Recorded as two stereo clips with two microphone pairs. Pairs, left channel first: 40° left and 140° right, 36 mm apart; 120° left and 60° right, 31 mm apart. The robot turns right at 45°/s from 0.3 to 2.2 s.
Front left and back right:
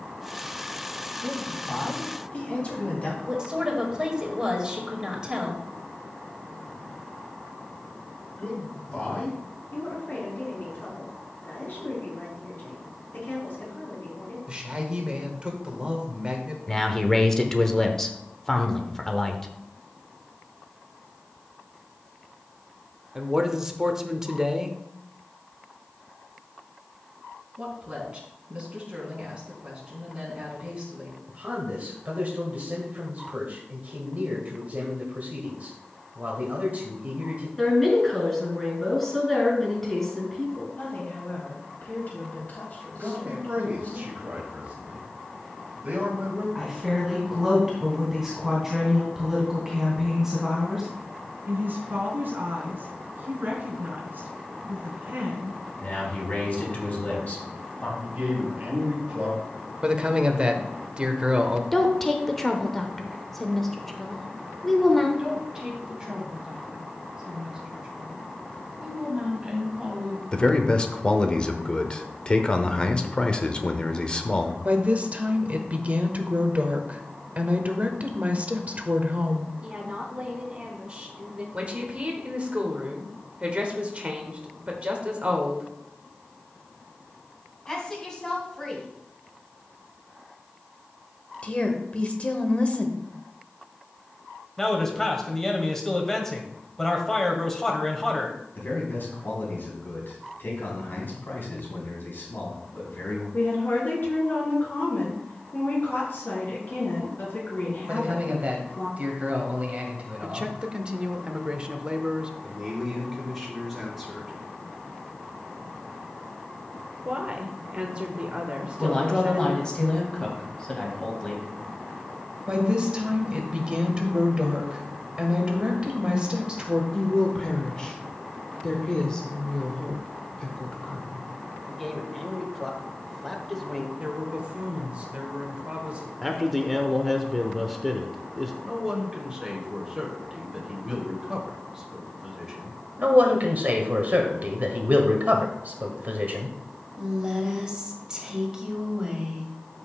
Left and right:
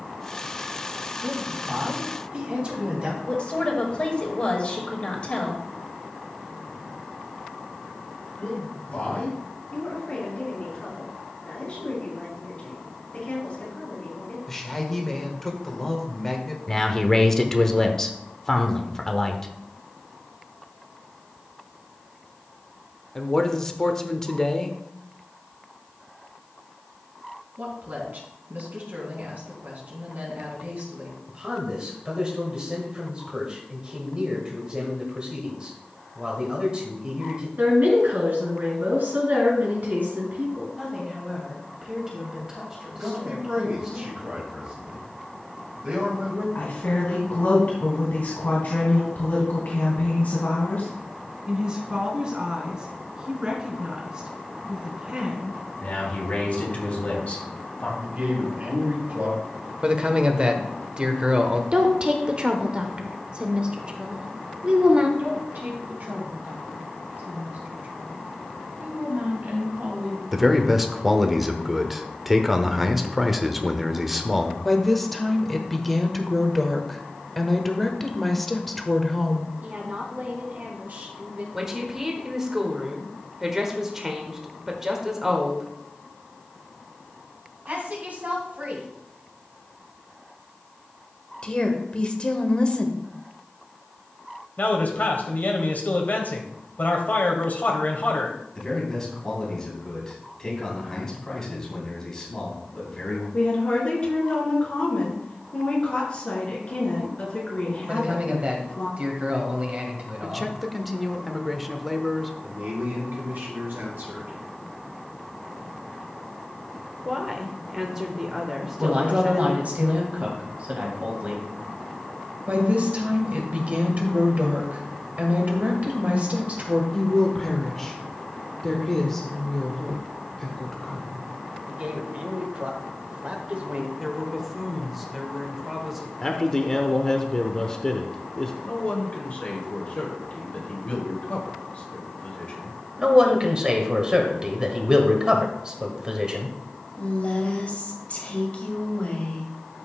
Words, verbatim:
What sort of a place it was she could not tell. You were afraid of giving me trouble. That is sure you, my dear Jane. The Campbells can hardly be forgiven. The Shaggy Man took the love magnet. Now he raised it to his lips, fumbling for a light. And what is the sportsman today? What pledge? Mister Sterling asked the question and then added hastily. Upon this, Featherstone descended from his perch and came near to examine the proceedings, while the other two eagerly... There are many colors in the rainbow, so there are many tastes in people. Nothing, however, appeared to have been touched or disturbed. God be praised, she cried presently. They are my work. I fairly gloat over these quadrennial political campaigns of ours. In his father's eyes, he recognized, with the pen... Now he raised it to his lips. He gave an angry cluck. For the coming of that dear girl... I'll... Don't take the trouble, Doctor, said Mister Chippewa. We will mount... Don't take the trouble, Doctor, said Mister Chippewa. We will mount and call you... The very best qualities of goods take on the highest prices when there is a small... By this time it began to grow dark, and I directed my steps toward home. He had not lain in ambush and been... When she appeared in the schoolroom, her dress was changed, but just as old. Set yourself free. Dear, be still and listen. Now it is past, and the enemy is still advancing, but our fire grows hotter and hotter. The very best qualities of goods take on the highest prices when there is a small, but very... We had hardly turned on the common when we caught sight again of the green habit. The coming of that dear girl only adding to it all. To check the continual emigration of laborers, the alien commissioners answered. Why? Answered the other. Will I draw the line at stealing a cook? Said I coldly. By this time it began to grow dark, and I directed my steps toward You Will Perish. There is a real hope, echoed Colonel. He gave an angry cluck, flapped his wing. There were buffoons, there were improvisers. After the animal has been thus fitted, is no one can say for certainty that he will recover, spoke the physician. No one can say for certainty that he will recover, spoke the physician. Let us take you away.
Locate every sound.
1.2 s a man speaking: 55° right, 3 m; by 3.1 s 10° right, 3 m
3.2 s a woman speaking: 160° left, 2 m
8.4 s a man speaking: 90° left, 4 m
9.7 s a woman speaking: 70° left, 4.5 m
14.5 s a man speaking: 175° right, 1.5 m
16.7 s a man speaking: 85° left, 0.9 m
23.1 s a man speaking: 160° left, 0.8 m
27.6 s a woman speaking: 80° right, 4 m
31.3 s a man speaking: 115° right, 1.5 m
37.6 s a woman speaking: 45° right, 4.5 m
40.7 s a woman speaking: 15° left, 2.5 m
43.0 s a man speaking: 90° right, 2.5 m
46.5 s a woman speaking: 140° left, 2.5 m
51.5 s a woman speaking: 120° right, 4 m
55.8 s a man speaking: 80° left, 3.5 m
58.0 s a man speaking: 85° right, 4.5 m
59.8 s a man speaking: 95° right, 1.0 m
61.7 s a woman speaking: 35° right, 0.8 m
65.2 s a woman speaking: 70° right, 3 m
70.3 s a man speaking: 25° left, 0.9 m
74.7 s a woman speaking: 160° right, 1.1 m
79.6 s a woman speaking: 80° right, 3.5 m
81.5 s a woman speaking: 130° right, 1.2 m
87.7 s a woman speaking: 30° right, 2.5 m
91.4 s a woman speaking: 80° left, 1.3 m
94.6 s a man speaking: 115° left, 1.7 m
98.5 s a man speaking: 50° left, 3.5 m
103.3 s a woman speaking: 65° left, 4.5 m
107.9 s a man speaking: 100° right, 2 m
110.2 s a man speaking: 155° right, 0.9 m
112.4 s a man speaking: 55° right, 5 m
117.0 s a woman speaking: 125° right, 0.8 m
118.8 s a woman speaking: 20° right, 2.5 m
122.5 s a woman speaking: 85° right, 1.8 m
126.9 s a woman speaking: 60° left, 1.1 m
131.7 s a man speaking: 40° right, 1.3 m
134.0 s a man speaking: 140° right, 1.3 m
136.2 s a man speaking: 130° left, 0.8 m
138.6 s a man speaking: 145° left, 1.6 m
143.0 s a man speaking: 120° right, 1.5 m
147.0 s a woman speaking: 155° left, 2 m